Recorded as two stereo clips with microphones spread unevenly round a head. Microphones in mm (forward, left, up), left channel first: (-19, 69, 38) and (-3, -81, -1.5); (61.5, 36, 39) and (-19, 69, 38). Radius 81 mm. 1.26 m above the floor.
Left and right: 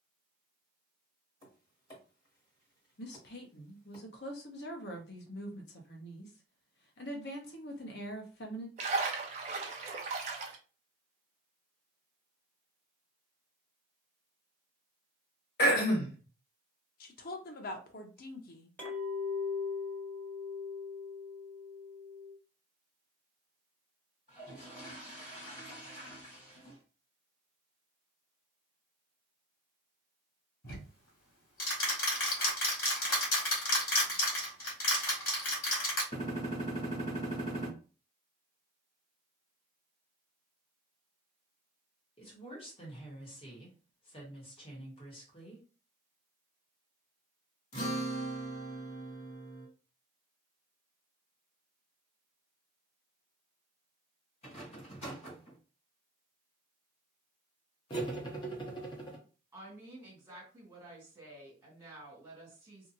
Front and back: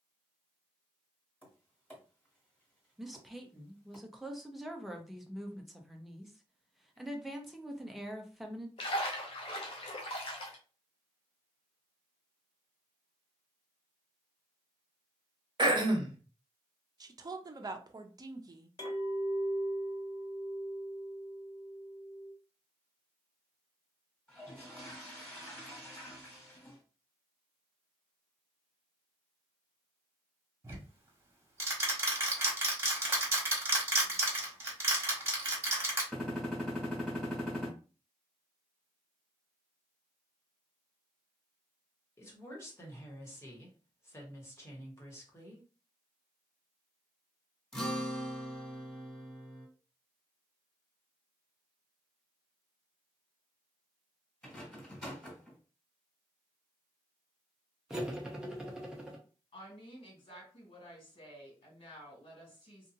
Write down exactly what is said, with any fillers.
Miss Peyton was a close observer of these movements of her niece, and advancing with an air of feminine she told them about poor Dinky. It's worse than heresy, said Miss Channing briskly. I mean exactly what I say, and now let us cease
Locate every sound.
1.4 s tapping: 50° left, 1.6 m
3.0 s a woman speaking: 70° left, 0.9 m
8.8 s a splash: 30° right, 0.6 m
15.6 s throat clearing: 125° left, 0.9 m
17.0 s a woman speaking: 120° left, 0.6 m
18.8 s a clink: 20° left, 1.5 m
24.3 s a toilet flushing: 50° left, 1.9 m
30.6 s ticking: 100° left, 1.4 m
36.1 s a gunshot: 70° left, 1.6 m
42.2 s a woman speaking: 35° left, 1.5 m
47.7 s a guitar: 60° left, 2 m
54.4 s a rattle: 55° left, 2 m
57.9 s cutlery clinking: 80° left, 0.6 m
59.5 s a woman speaking: 10° right, 1.9 m